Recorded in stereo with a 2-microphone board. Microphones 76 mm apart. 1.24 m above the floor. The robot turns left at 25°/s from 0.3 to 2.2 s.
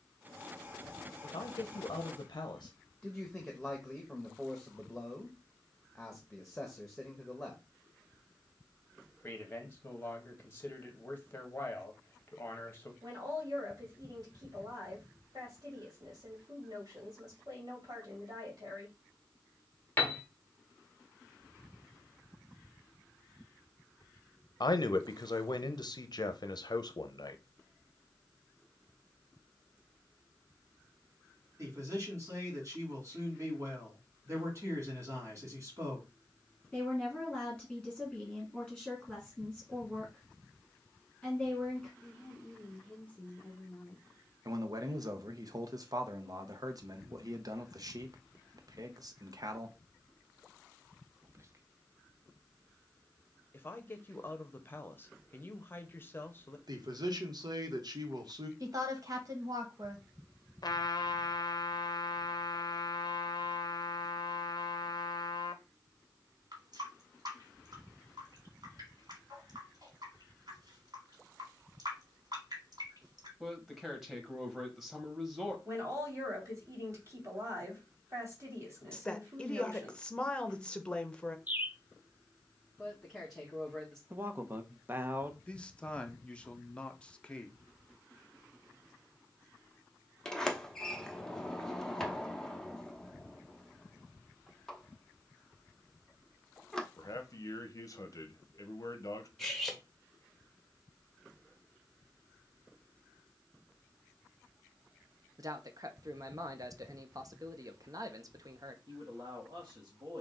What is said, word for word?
But I'll get you out of the palace. Did you think it likely from the force of the blow? Asked the assessor sitting to the left. Great events no longer considered it worth their while to honor so... When all Europe is eating to keep alive, fastidiousness and food notions must play no part in the dietary. I knew it because I went in to see Jeff in his house one night. The physicians say that she will soon be well. There were tears in his eyes as he spoke. They were never allowed to be disobedient or to shirk lessons or work. And they were in... We had evening dancing every night. And when the wedding was over, he told his father-in-law, the herdsman, what he had done with the sheep, the pigs, and cattle. If I get you out of the palace, can you hide yourself so that... The physicians say that she will soon... He thought of Captain Warkworth. Put the caretaker over at the summer resort. When all Europe is eating to keep alive, fastidiousness... It's that idiotic notions. Smile that's to blame for it. Put the caretaker over at the... The Wogglebug bowed. This time you shall not escape. For half the year he is hunted. Everywhere dogs... The doubt that crept through my mind as to any possibility of connivance between her... You would allow us as boys...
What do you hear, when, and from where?
1.2 s a woman speaking: 90° left, 0.7 m; by 2.8 s 65° left (ahead or behind), 0.7 m
3.0 s a man speaking: 5° left (ahead or behind), 1.0 m
9.2 s a man speaking: 30° left (ahead or behind), 1.4 m
13.0 s a woman speaking: 45° right (ahead or behind), 2 m
20.0 s a piano: 25° left (ahead or behind), 1.2 m
24.6 s a man speaking: 65° left (ahead or behind), 0.7 m
31.6 s a man speaking: 40° right (ahead or behind), 2.5 m
36.7 s a woman speaking: 5° right (ahead or behind), 2 m
42.0 s a woman speaking: 20° left (ahead or behind), 0.9 m
44.5 s a man speaking: 50° right (ahead or behind), 0.7 m
51.2 s whispering: 35° right (ahead or behind), 0.7 m
53.5 s a woman speaking: 30° left (ahead or behind), 0.7 m
56.7 s a man speaking: 60° right (ahead or behind), 1.0 m
58.6 s a woman speaking: 50° right (ahead or behind), 1.4 m
60.6 s a trumpet: 60° left (ahead or behind), 0.6 m
66.5 s a running tap: 60° right (ahead or behind), 1.9 m
73.4 s a man speaking: 5° right (ahead or behind), 1.6 m
75.7 s a woman speaking: 35° right (ahead or behind), 3 m
78.9 s a woman speaking: 10° left (ahead or behind), 0.8 m
81.5 s a bird: 20° right (ahead or behind), 0.7 m
82.8 s a man speaking: centre (ahead or behind), 1.3 m
84.1 s a man speaking: 25° right (ahead or behind), 0.7 m
85.5 s a man speaking: 15° left (ahead or behind), 0.7 m
90.2 s a sliding door: 5° left (ahead or behind), 0.8 m
97.0 s a man speaking: 50° left (ahead or behind), 0.9 m
99.4 s cutlery clinking: 5° left (ahead or behind), 1.0 m
105.4 s a man speaking: 45° right (ahead or behind), 0.7 m
108.9 s a man speaking: 50° right (ahead or behind), 1.1 m